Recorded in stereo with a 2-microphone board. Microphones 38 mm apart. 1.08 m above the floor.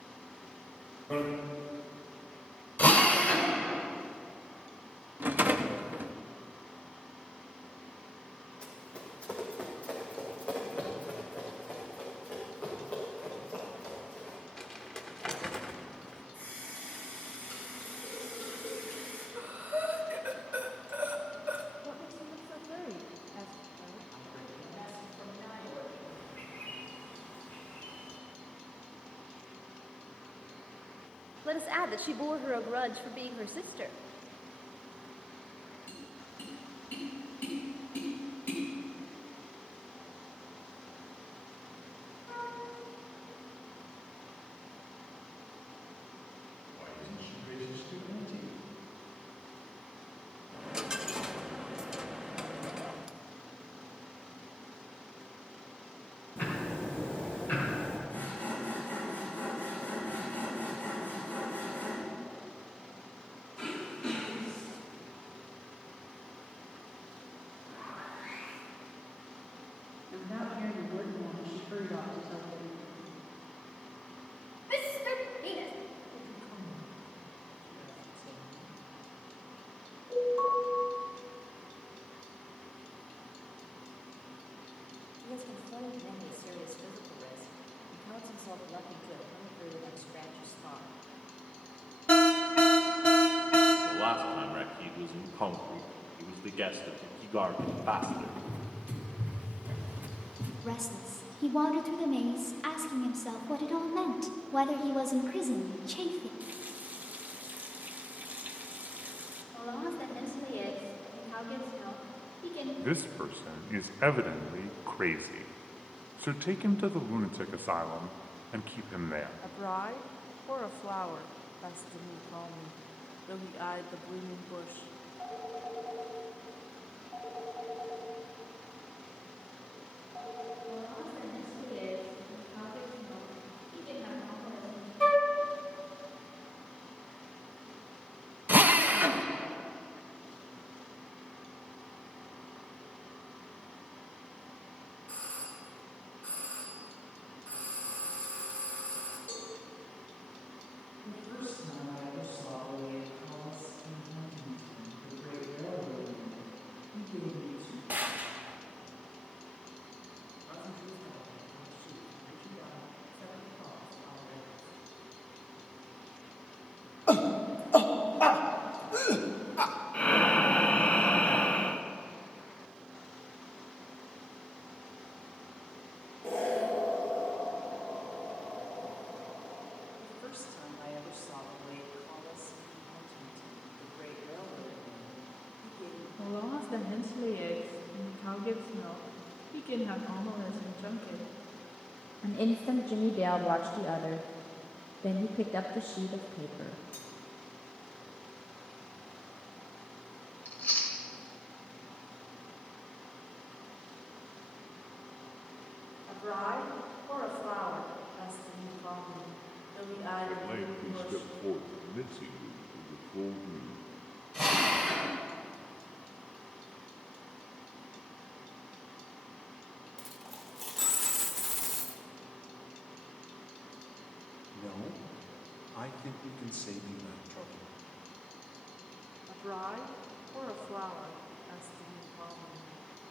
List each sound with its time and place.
1.1 s a bicycle bell: 35° left (ahead or behind), 3 m
2.8 s a drill: 60° left (ahead or behind), 2.5 m
5.2 s a rattle: 60° right (ahead or behind), 0.8 m
8.6 s running footsteps: 25° left (ahead or behind), 3 m; by 14.4 s 55° left (ahead or behind), 8 m
14.6 s crumpling: 20° left (ahead or behind), 1.2 m
16.3 s a running tap: 55° left (ahead or behind), 5.5 m
19.4 s breathing: 60° right (ahead or behind), 1.5 m
21.8 s a woman speaking: centre (ahead or behind), 0.9 m
24.1 s a man speaking: 85° left, 5.5 m
26.1 s a bird: 65° left (ahead or behind), 2.5 m
31.4 s a woman speaking: 50° right (ahead or behind), 0.6 m
35.9 s tapping: 85° left, 4 m
42.3 s a flute: 40° left (ahead or behind), 3.5 m
46.8 s a man speaking: 75° left (ahead or behind), 5.5 m
50.5 s a dropped coin: 20° right (ahead or behind), 0.5 m
56.4 s ticking: 60° left (ahead or behind), 4 m
58.1 s sawing: 85° left, 7 m
63.6 s throat clearing: 25° left (ahead or behind), 2.0 m
67.7 s a zipper: 30° left (ahead or behind), 6 m
70.1 s a woman speaking: 10° right (ahead or behind), 3 m
74.7 s a shout: 80° left, 2.5 m
76.1 s a woman speaking: 75° left (ahead or behind), 4 m
80.1 s an alarm: 15° right (ahead or behind), 4.5 m
85.2 s a woman speaking: 45° left (ahead or behind), 1.4 m
92.1 s an alarm: 50° left (ahead or behind), 1.8 m
93.8 s a man speaking: 50° right (ahead or behind), 1.0 m
97.6 s a cupboard door: 60° right (ahead or behind), 1.8 m
100.6 s a woman speaking: 5° left (ahead or behind), 1.5 m
106.4 s a running tap: 50° right (ahead or behind), 0.9 m
109.5 s a woman speaking: 85° left, 2.5 m
112.8 s a man speaking: 55° right (ahead or behind), 0.6 m
119.4 s a woman speaking: 60° left (ahead or behind), 0.6 m
125.2 s a phone ringing: 25° right (ahead or behind), 3 m
130.7 s a woman speaking: 15° left (ahead or behind), 6.5 m
135.0 s a flute: 15° left (ahead or behind), 1.3 m
138.5 s a drill: 60° right (ahead or behind), 0.7 m
145.1 s a doorbell: 60° left (ahead or behind), 3.5 m
149.3 s a cowbell: 50° left (ahead or behind), 4 m
151.1 s a woman speaking: 70° left (ahead or behind), 6.5 m
157.9 s a gunshot: 60° right (ahead or behind), 1.3 m
160.5 s a man speaking: 65° left (ahead or behind), 4.5 m
167.1 s a shout: 60° left (ahead or behind), 1.1 m
169.9 s breathing: 35° left (ahead or behind), 0.6 m
176.2 s an explosion: 80° left, 3.5 m
180.0 s a woman speaking: 65° left (ahead or behind), 2.5 m
186.2 s a woman speaking: 75° left (ahead or behind), 1.1 m
192.2 s a woman speaking: 75° left (ahead or behind), 0.7 m
196.9 s cutlery clinking: 80° left, 2.5 m
200.4 s chewing: 70° left (ahead or behind), 1.6 m
206.1 s a woman speaking: 65° left (ahead or behind), 4 m
210.3 s a man speaking: 25° left (ahead or behind), 0.8 m
214.3 s a drill: 15° left (ahead or behind), 5.5 m
220.0 s a dropped coin: centre (ahead or behind), 1.3 m
224.5 s a man speaking: 45° left (ahead or behind), 1.5 m
229.3 s a woman speaking: 70° right (ahead or behind), 1.3 m